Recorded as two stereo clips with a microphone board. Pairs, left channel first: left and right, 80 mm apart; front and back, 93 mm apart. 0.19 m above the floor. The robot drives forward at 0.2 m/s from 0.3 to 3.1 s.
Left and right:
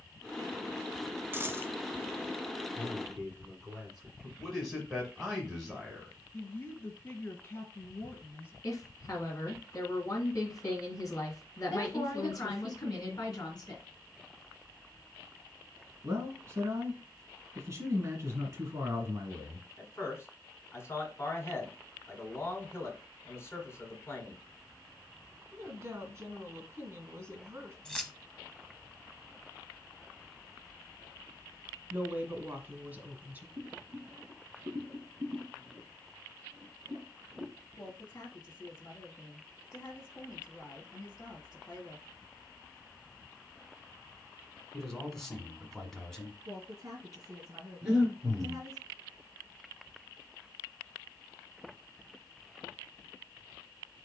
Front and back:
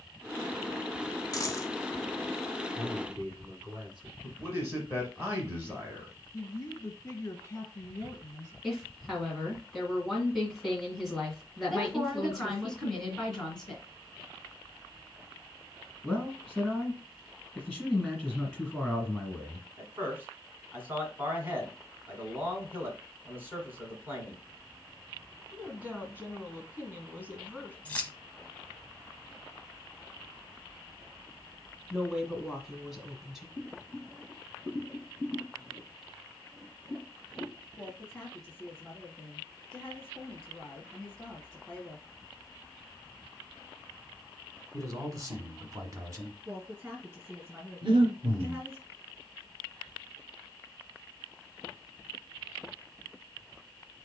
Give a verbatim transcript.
Henry gave him a glance of But what is it that I desire? To view the figure of Captain Wharton as... If, however, there were one big thing in his life that might Therefore, influence the crime was committed by John Stick. Well, said I, if the shooting match is not too far out of my way. At first, I saw it far ahead, like a long hillock on the surface of the plain. No doubt general opinion was adverse. No way but walking was open to you. Wolf was happy to see his mother again, to have his pony to ride and his dogs to play with. It is all the same, replied Tarzan. Wolf was happy to see his mother again, to have his...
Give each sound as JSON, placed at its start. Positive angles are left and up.
{"t": 1.3, "sound": "a dropped coin", "azimuth_deg": -35, "distance_m": 0.6}
{"t": 2.8, "sound": "a man speaking", "azimuth_deg": -170, "distance_m": 2.0}
{"t": 4.2, "sound": "a man speaking", "azimuth_deg": -175, "distance_m": 1.3}
{"t": 6.3, "sound": "a woman speaking", "azimuth_deg": 50, "distance_m": 1.4}
{"t": 8.6, "sound": "a woman speaking", "azimuth_deg": 90, "distance_m": 1.9}
{"t": 11.7, "sound": "a woman speaking", "azimuth_deg": 85, "distance_m": 2.5}
{"t": 16.0, "sound": "a man speaking", "azimuth_deg": -100, "distance_m": 1.3}
{"t": 19.8, "sound": "a man speaking", "azimuth_deg": 125, "distance_m": 1.6}
{"t": 25.5, "sound": "a woman speaking", "azimuth_deg": -115, "distance_m": 1.6}
{"t": 27.9, "sound": "keys jangling", "azimuth_deg": 30, "distance_m": 0.8}
{"t": 31.9, "sound": "a woman speaking", "azimuth_deg": -100, "distance_m": 1.1}
{"t": 33.6, "sound": "boiling", "azimuth_deg": -115, "distance_m": 0.9}
{"t": 37.8, "sound": "a woman speaking", "azimuth_deg": 90, "distance_m": 1.7}
{"t": 44.7, "sound": "a man speaking", "azimuth_deg": 175, "distance_m": 1.2}
{"t": 46.5, "sound": "a woman speaking", "azimuth_deg": -115, "distance_m": 2.0}
{"t": 47.8, "sound": "breathing", "azimuth_deg": -165, "distance_m": 1.7}